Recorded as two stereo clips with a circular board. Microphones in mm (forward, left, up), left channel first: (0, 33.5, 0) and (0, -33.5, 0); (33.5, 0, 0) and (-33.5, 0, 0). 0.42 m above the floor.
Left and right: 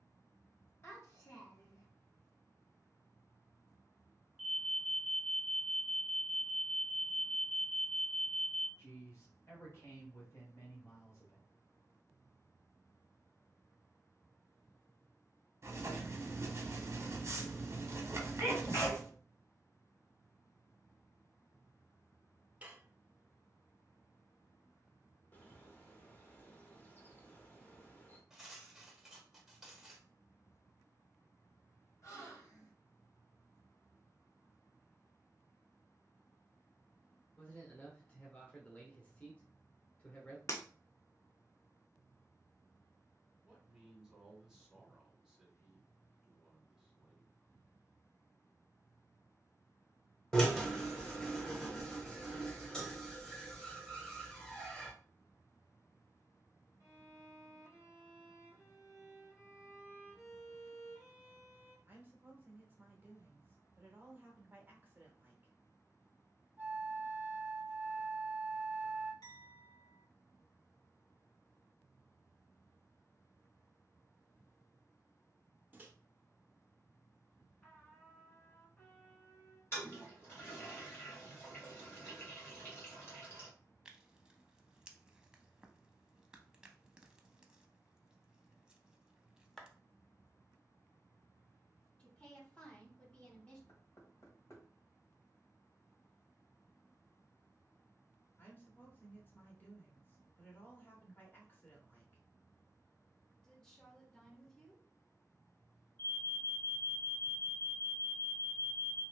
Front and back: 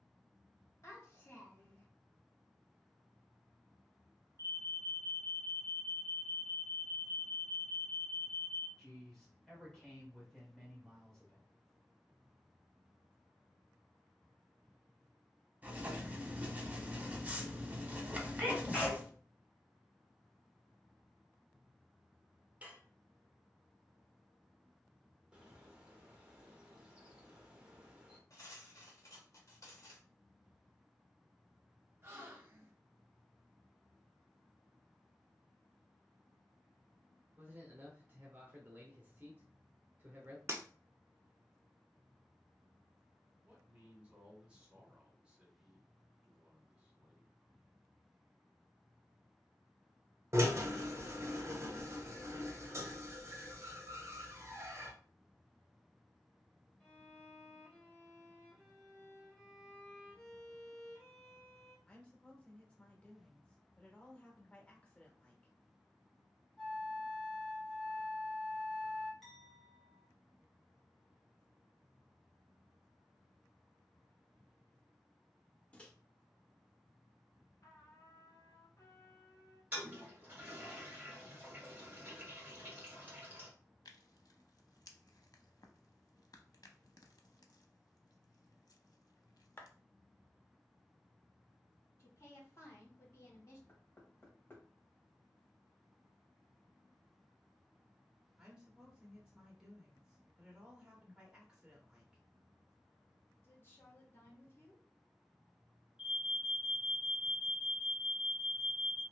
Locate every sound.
0.8 s a child speaking: 45° left, 1.9 m; by 1.9 s 65° left, 2.0 m
4.4 s an alarm: straight behind, 0.9 m
8.8 s a man speaking: 80° left, 1.2 m
15.6 s writing: 120° right, 0.7 m
18.4 s a sneeze: 80° left, 2.5 m
22.6 s dishes clattering: 140° right, 0.6 m
25.3 s a bird: 120° left, 0.8 m
28.3 s cutlery clinking: 5° right, 0.9 m
32.0 s a gasp: 125° left, 1.2 m
37.4 s a man speaking: 140° left, 0.9 m
40.5 s breaking glass: 130° left, 0.9 m
43.4 s a man speaking: 155° right, 1.3 m
50.3 s a drill: 165° left, 1.0 m
56.8 s a violin: 70° left, 1.7 m
61.9 s a woman speaking: 60° right, 0.9 m
66.6 s a flute: 75° right, 0.8 m
69.2 s a clink: 85° left, 1.5 m
75.7 s a microwave: 55° right, 0.6 m
77.6 s a trumpet: 30° left, 1.1 m
79.7 s a toilet flushing: 125° left, 2 m
83.8 s tearing paper: 15° right, 0.5 m
89.6 s a clap: 10° left, 0.6 m
92.0 s a woman speaking: 25° left, 2.5 m
93.7 s knocking: 55° left, 1.2 m
98.4 s a woman speaking: 110° left, 1.2 m
103.4 s a woman speaking: 15° left, 1.0 m
106.0 s an alarm: 120° left, 1.9 m